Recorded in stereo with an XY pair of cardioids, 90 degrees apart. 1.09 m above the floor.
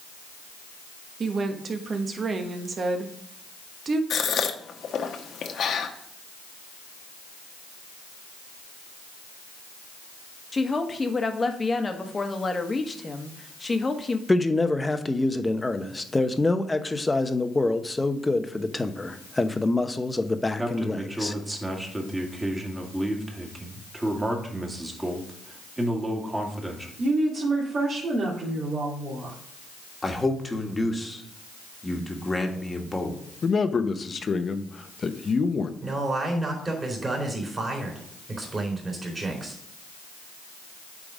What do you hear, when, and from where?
1.2 s a woman speaking: 50° right, 1.3 m
4.1 s a gasp: 65° left, 1.0 m
10.5 s a woman speaking: 25° left, 1.3 m
14.3 s a man speaking: 15° left, 0.9 m
20.6 s a man speaking: 20° right, 2 m
27.0 s a woman speaking: 60° right, 2 m
30.0 s a man speaking: 15° left, 1.5 m
33.4 s a man speaking: 40° left, 0.9 m
35.8 s a man speaking: 25° right, 3.5 m